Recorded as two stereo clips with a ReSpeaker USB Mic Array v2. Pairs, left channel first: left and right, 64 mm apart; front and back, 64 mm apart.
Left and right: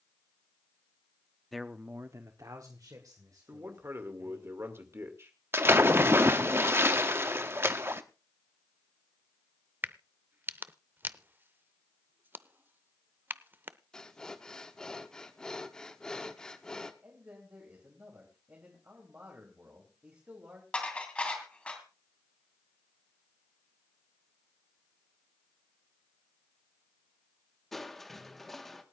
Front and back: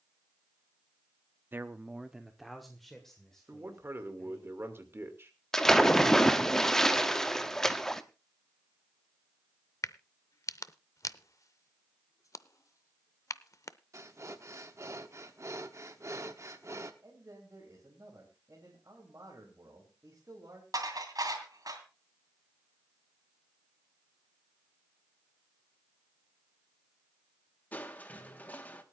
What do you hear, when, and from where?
1.5 s a man speaking: 175° left, 0.8 m; by 4.5 s 80° right, 4 m
3.5 s a man speaking: 135° right, 2 m
5.5 s a splash: 80° right, 0.9 m
9.8 s a crack: 35° right, 0.5 m
13.9 s breathing: 165° left, 1.1 m
17.0 s a man speaking: 140° right, 3.5 m
20.7 s dishes clattering: 160° left, 2.5 m
27.7 s crushing: 10° left, 1.3 m